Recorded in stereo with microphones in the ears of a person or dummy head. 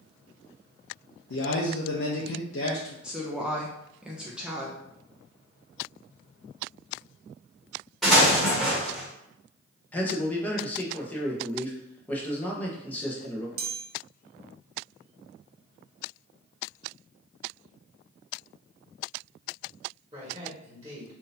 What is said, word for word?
The eyes of the mendicant dashed. So do I, answered Chad. Hence, it will be better to seek for a theory of belief which does not make it consist in a report.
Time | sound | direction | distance
1.3 | a man speaking | 60° left (ahead or behind) | 0.6 m
3.0 | a woman speaking | centre (ahead or behind) | 0.6 m
8.0 | an explosion | 5° right (ahead or behind) | 1.2 m
9.9 | a man speaking | 10° left (ahead or behind) | 1.0 m
13.6 | a chime | 50° right (ahead or behind) | 0.6 m
20.1 | a man speaking | 15° right (ahead or behind) | 1.5 m